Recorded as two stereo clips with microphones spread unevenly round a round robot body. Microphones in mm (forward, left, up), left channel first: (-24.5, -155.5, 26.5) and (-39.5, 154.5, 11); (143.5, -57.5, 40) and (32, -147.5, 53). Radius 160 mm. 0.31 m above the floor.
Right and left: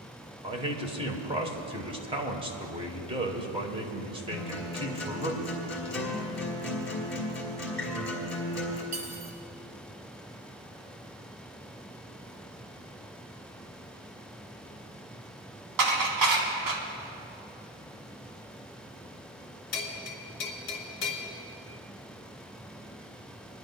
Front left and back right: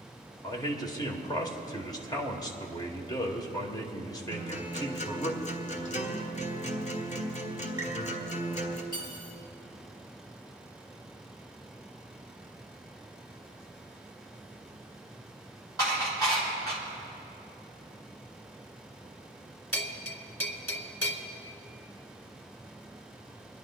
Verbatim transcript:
I hate to see him prostitute his talents the way he does by making these fake antiques for Rick.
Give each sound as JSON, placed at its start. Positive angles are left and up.
{"t": 0.4, "sound": "a man speaking", "azimuth_deg": 40, "distance_m": 1.2}
{"t": 4.3, "sound": "a guitar", "azimuth_deg": 0, "distance_m": 2.5}
{"t": 8.9, "sound": "cutlery clinking", "azimuth_deg": 70, "distance_m": 2.0}
{"t": 15.8, "sound": "dishes clattering", "azimuth_deg": 110, "distance_m": 2.0}
{"t": 19.7, "sound": "a bell", "azimuth_deg": -35, "distance_m": 2.0}